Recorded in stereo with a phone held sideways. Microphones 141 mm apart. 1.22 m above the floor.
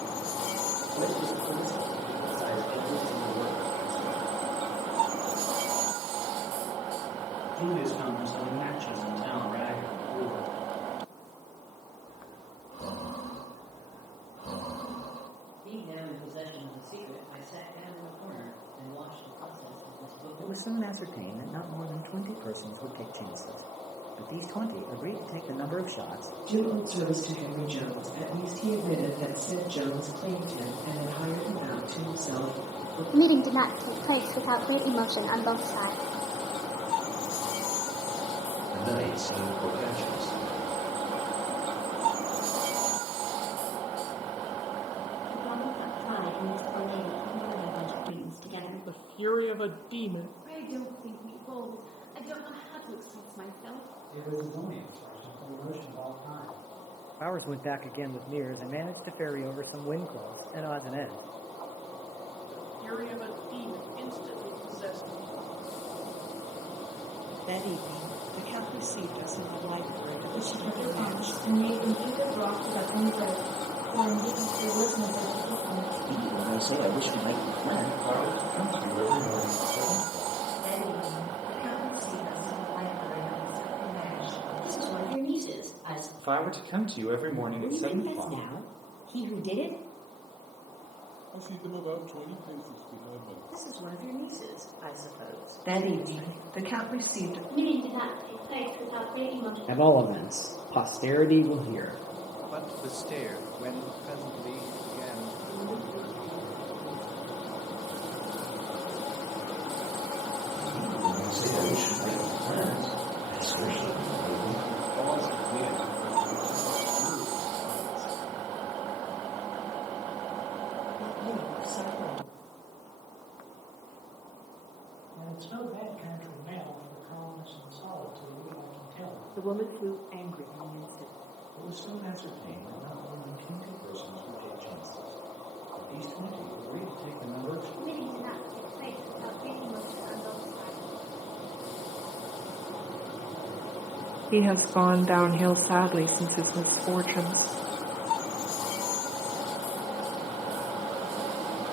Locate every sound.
0.9 s a man speaking: 75° right (ahead or behind), 2.5 m; by 4.3 s 85° right, 4 m
7.6 s a man speaking: 55° right (ahead or behind), 5.5 m
12.1 s breathing: 55° left (ahead or behind), 1.9 m
15.6 s a man speaking: 80° right, 3 m
20.4 s a man speaking: 20° left (ahead or behind), 1.0 m
26.5 s a woman speaking: 75° right (ahead or behind), 3 m
33.1 s a woman speaking: 30° left (ahead or behind), 0.6 m
38.7 s a man speaking: 10° right (ahead or behind), 2.5 m
45.3 s a woman speaking: 55° left (ahead or behind), 2.0 m
48.9 s a woman speaking: 40° left (ahead or behind), 0.6 m
50.5 s a woman speaking: 5° right (ahead or behind), 1.7 m
54.1 s a man speaking: 70° right (ahead or behind), 5.5 m
57.2 s a man speaking: 15° left (ahead or behind), 0.5 m
62.5 s a woman speaking: 5° left (ahead or behind), 2 m
67.5 s a woman speaking: 55° right (ahead or behind), 0.9 m
70.3 s a woman speaking: 50° right (ahead or behind), 4 m
75.9 s a man speaking: 40° right (ahead or behind), 1.5 m
78.0 s a man speaking: 60° right (ahead or behind), 3.5 m
80.6 s a woman speaking: 15° right (ahead or behind), 3 m
84.6 s a woman speaking: 45° right (ahead or behind), 6.5 m
86.2 s a man speaking: 40° right (ahead or behind), 1.5 m
87.6 s a woman speaking: 55° left (ahead or behind), 1.5 m
91.3 s a man speaking: 50° right (ahead or behind), 1.2 m
93.5 s a woman speaking: 20° right (ahead or behind), 1.7 m
95.7 s a woman speaking: 10° right (ahead or behind), 2 m
97.5 s a woman speaking: 40° right (ahead or behind), 4.5 m
99.7 s a man speaking: 65° left (ahead or behind), 0.6 m
102.5 s a man speaking: 5° left (ahead or behind), 1.1 m
105.5 s a woman speaking: centre (ahead or behind), 1.5 m
110.5 s a man speaking: 75° right (ahead or behind), 4 m
114.7 s a man speaking: 60° right (ahead or behind), 3 m
121.0 s a woman speaking: 30° left (ahead or behind), 1.5 m
125.1 s a man speaking: 85° right, 5.5 m
129.4 s a woman speaking: 15° left (ahead or behind), 1.3 m
131.6 s a man speaking: 50° right (ahead or behind), 4 m
137.8 s a woman speaking: 20° right (ahead or behind), 1.8 m
144.3 s a woman speaking: 15° right (ahead or behind), 0.6 m